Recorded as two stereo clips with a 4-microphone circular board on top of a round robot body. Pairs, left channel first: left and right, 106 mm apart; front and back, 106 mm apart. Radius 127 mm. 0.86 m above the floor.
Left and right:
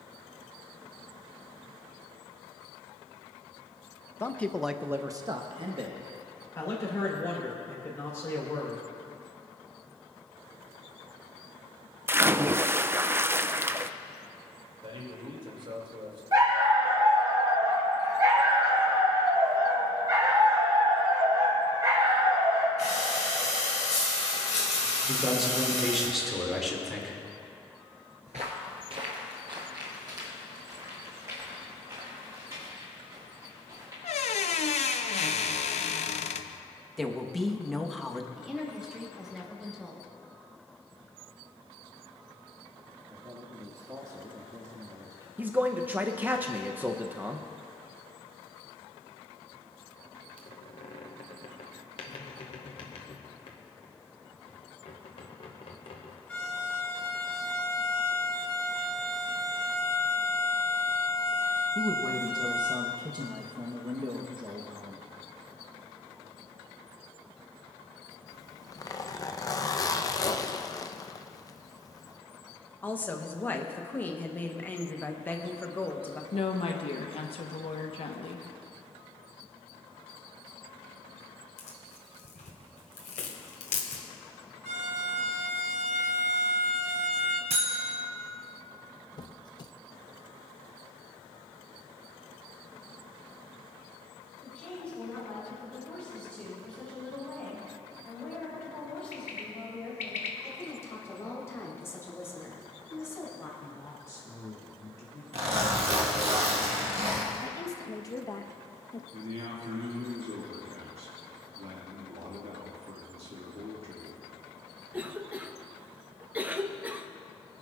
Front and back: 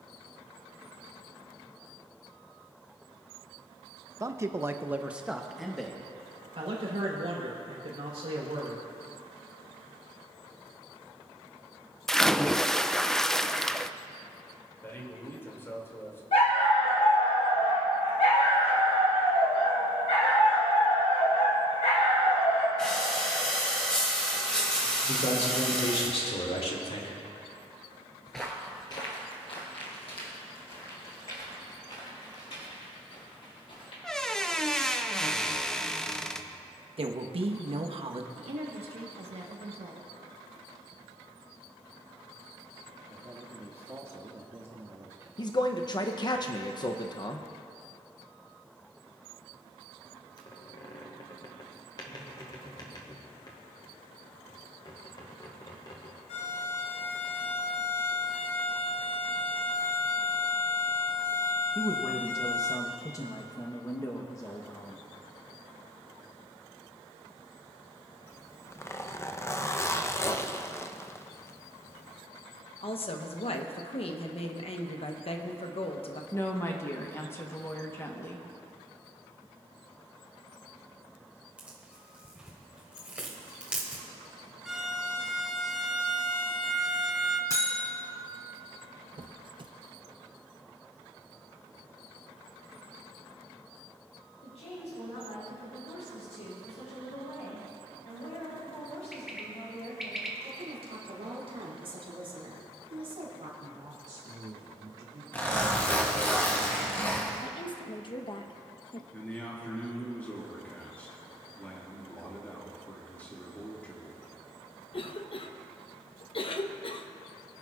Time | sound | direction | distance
4.2 | a man speaking | 140° left | 0.9 m
6.5 | a man speaking | 155° left | 4 m
12.1 | a splash | 75° right | 0.5 m
14.8 | a man speaking | 65° right | 2 m
16.3 | a dog barking | 30° right | 1.4 m
22.8 | breathing | 85° left | 2.5 m
25.1 | a man speaking | 5° right | 2.5 m
28.3 | footsteps | 95° right | 0.9 m
34.0 | a squeak | 85° left | 0.5 m
37.0 | a woman speaking | straight behind | 1.2 m
38.4 | a woman speaking | 175° right | 1.3 m
43.1 | a man speaking | 130° right | 1.2 m
45.4 | a man speaking | 25° right | 0.8 m
50.4 | a squeak | 55° left | 1.0 m
56.3 | a violin | 10° left | 1.4 m
61.8 | a man speaking | 55° right | 1.1 m
68.3 | a zipper | 55° left | 0.8 m
72.8 | a woman speaking | 20° left | 1.1 m
76.3 | a woman speaking | 65° left | 1.2 m
81.6 | tearing paper | 100° left | 1.2 m
84.7 | a violin | 95° right | 1.3 m
87.5 | a buzzer | 65° right | 1.6 m
89.2 | a squeak | 140° left | 0.5 m
94.4 | a woman speaking | 10° left | 5 m
99.1 | a bird | 95° left | 1.4 m
100.4 | a woman speaking | 155° left | 3.5 m
103.6 | a man speaking | 140° left | 1.4 m
105.3 | a zipper | 70° right | 2.0 m
107.4 | a woman speaking | 35° left | 1.1 m
109.1 | a man speaking | 75° right | 2.5 m
114.9 | a cough | 20° right | 0.9 m